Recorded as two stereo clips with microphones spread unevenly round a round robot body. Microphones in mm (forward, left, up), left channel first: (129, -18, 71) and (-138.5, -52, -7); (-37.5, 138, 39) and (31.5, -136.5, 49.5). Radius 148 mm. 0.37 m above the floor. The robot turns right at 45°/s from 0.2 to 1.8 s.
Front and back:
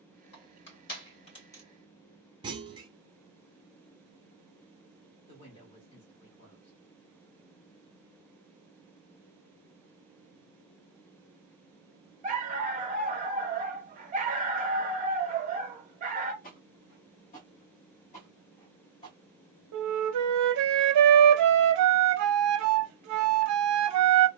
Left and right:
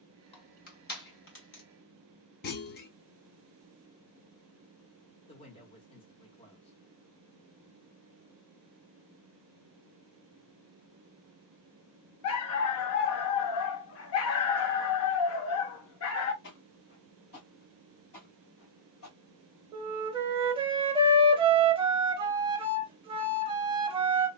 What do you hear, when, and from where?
0.3 s crushing: 45° left, 1.7 m; by 1.6 s 105° left, 1.7 m
2.4 s a clunk: 140° left, 0.6 m
5.3 s a woman speaking: 85° left, 1.2 m
12.2 s a dog barking: 135° left, 0.6 m
16.4 s footsteps: 55° left, 0.6 m; by 19.2 s 70° left, 1.9 m
19.7 s a flute: 150° right, 0.6 m